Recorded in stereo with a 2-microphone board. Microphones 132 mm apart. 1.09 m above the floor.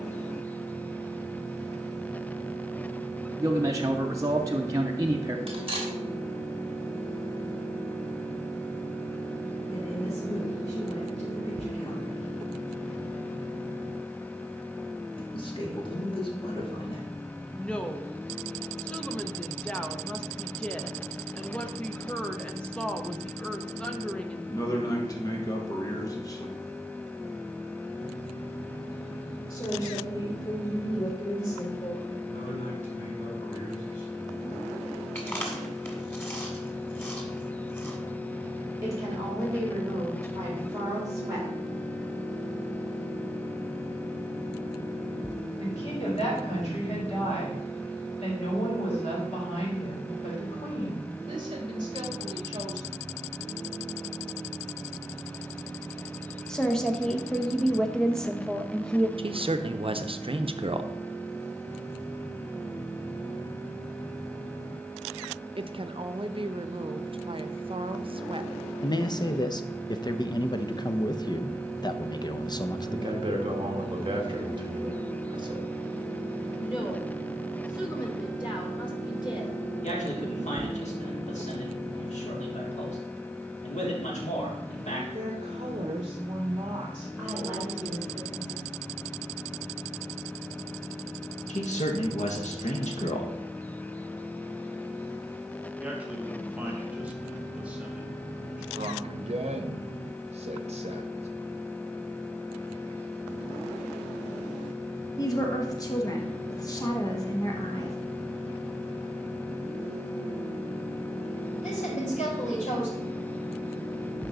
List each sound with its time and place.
3.4 s a man speaking: 25° right (ahead or behind), 0.7 m
5.5 s cutlery clinking: 45° right (ahead or behind), 1.9 m
9.7 s a woman speaking: 55° left (ahead or behind), 3 m
15.2 s a man speaking: 45° left (ahead or behind), 2.5 m
17.5 s a woman speaking: 10° left (ahead or behind), 0.9 m
24.5 s a man speaking: 30° left (ahead or behind), 1.6 m
29.5 s a woman speaking: 35° left (ahead or behind), 3.5 m
32.2 s a man speaking: 80° left, 4.5 m
35.1 s chewing: 15° left (ahead or behind), 1.5 m
38.8 s a woman speaking: 30° right (ahead or behind), 4.5 m
45.6 s a woman speaking: 60° left (ahead or behind), 3.5 m
51.3 s a woman speaking: 40° right (ahead or behind), 2.5 m
56.5 s a woman speaking: 5° left (ahead or behind), 0.9 m
59.2 s a man speaking: 50° right (ahead or behind), 0.6 m
65.6 s a woman speaking: 45° right (ahead or behind), 0.5 m
68.8 s a man speaking: 35° left (ahead or behind), 0.6 m
72.8 s a man speaking: 40° right (ahead or behind), 1.5 m
76.6 s a woman speaking: 35° left (ahead or behind), 1.4 m
79.8 s a man speaking: 70° left (ahead or behind), 2.5 m
85.1 s a woman speaking: 45° right (ahead or behind), 1.1 m
87.2 s a woman speaking: 15° right (ahead or behind), 5 m
91.5 s a man speaking: 70° left (ahead or behind), 1.0 m
95.8 s a man speaking: 10° right (ahead or behind), 1.3 m
98.8 s a man speaking: 55° right (ahead or behind), 1.2 m
105.2 s a woman speaking: 30° left (ahead or behind), 1.2 m
111.6 s a woman speaking: 85° left, 5 m